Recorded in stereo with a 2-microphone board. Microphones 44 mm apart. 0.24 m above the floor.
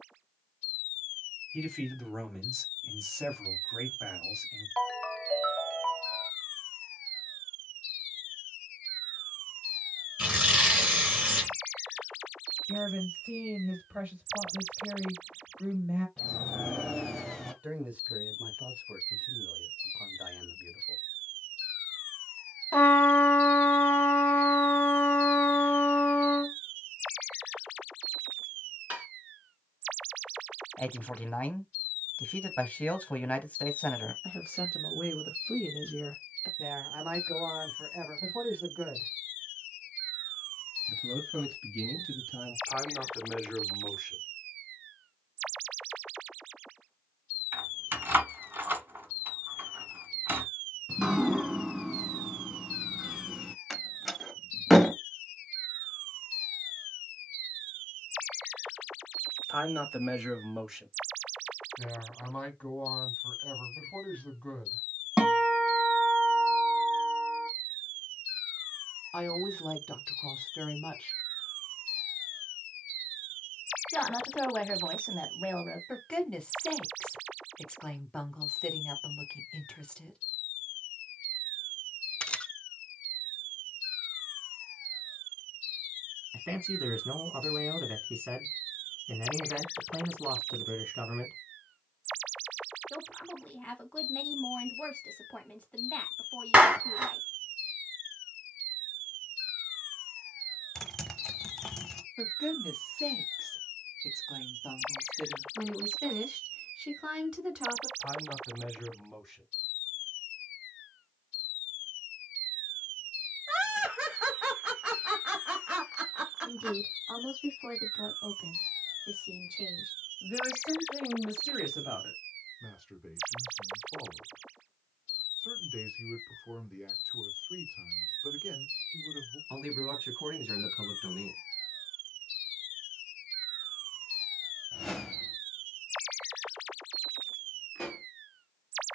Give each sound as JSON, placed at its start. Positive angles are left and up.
{"t": 1.5, "sound": "a man speaking", "side_deg": 5, "distance_m": 1.7}
{"t": 4.8, "sound": "a ringtone", "side_deg": 10, "distance_m": 0.6}
{"t": 10.2, "sound": "tearing paper", "side_deg": -30, "distance_m": 3.0}
{"t": 12.7, "sound": "a woman speaking", "side_deg": -35, "distance_m": 3.0}
{"t": 16.2, "sound": "a sliding door", "side_deg": 5, "distance_m": 1.3}
{"t": 17.6, "sound": "a man speaking", "side_deg": -35, "distance_m": 1.2}
{"t": 22.7, "sound": "a trumpet", "side_deg": 45, "distance_m": 1.3}
{"t": 28.9, "sound": "tapping", "side_deg": -40, "distance_m": 3.0}
{"t": 30.8, "sound": "a man speaking", "side_deg": 35, "distance_m": 1.0}
{"t": 34.2, "sound": "a woman speaking", "side_deg": 35, "distance_m": 1.5}
{"t": 36.6, "sound": "a man speaking", "side_deg": -40, "distance_m": 1.9}
{"t": 40.9, "sound": "a man speaking", "side_deg": -15, "distance_m": 3.0}
{"t": 42.7, "sound": "a man speaking", "side_deg": 0, "distance_m": 1.8}
{"t": 47.5, "sound": "keys jangling", "side_deg": -50, "distance_m": 1.4}
{"t": 50.9, "sound": "dripping", "side_deg": -15, "distance_m": 0.5}
{"t": 53.7, "sound": "a door slam", "side_deg": 0, "distance_m": 0.6}
{"t": 59.5, "sound": "a man speaking", "side_deg": -10, "distance_m": 1.0}
{"t": 61.8, "sound": "a man speaking", "side_deg": 30, "distance_m": 2.0}
{"t": 65.2, "sound": "a guitar", "side_deg": -15, "distance_m": 1.7}
{"t": 69.1, "sound": "a woman speaking", "side_deg": 20, "distance_m": 1.0}
{"t": 73.9, "sound": "a woman speaking", "side_deg": 25, "distance_m": 1.1}
{"t": 75.9, "sound": "a woman speaking", "side_deg": 20, "distance_m": 1.1}
{"t": 82.2, "sound": "a camera shutter", "side_deg": 20, "distance_m": 0.5}
{"t": 86.3, "sound": "a man speaking", "side_deg": -45, "distance_m": 2.5}
{"t": 92.9, "sound": "a woman speaking", "side_deg": 30, "distance_m": 1.7}
{"t": 96.5, "sound": "a clap", "side_deg": -25, "distance_m": 1.8}
{"t": 100.8, "sound": "typing on a keyboard", "side_deg": 5, "distance_m": 0.9}
{"t": 102.2, "sound": "a woman speaking", "side_deg": 5, "distance_m": 1.2}
{"t": 105.5, "sound": "a woman speaking", "side_deg": -25, "distance_m": 2.5}
{"t": 108.0, "sound": "a man speaking", "side_deg": 5, "distance_m": 2.5}
{"t": 113.5, "sound": "laughter", "side_deg": -20, "distance_m": 1.0}
{"t": 116.4, "sound": "a woman speaking", "side_deg": -25, "distance_m": 1.8}
{"t": 120.2, "sound": "a woman speaking", "side_deg": -10, "distance_m": 1.8}
{"t": 122.6, "sound": "a man speaking", "side_deg": 10, "distance_m": 1.8}
{"t": 129.5, "sound": "a man speaking", "side_deg": -45, "distance_m": 2.5}
{"t": 134.7, "sound": "a whoosh", "side_deg": 5, "distance_m": 0.7}
{"t": 137.8, "sound": "a pop", "side_deg": 15, "distance_m": 1.5}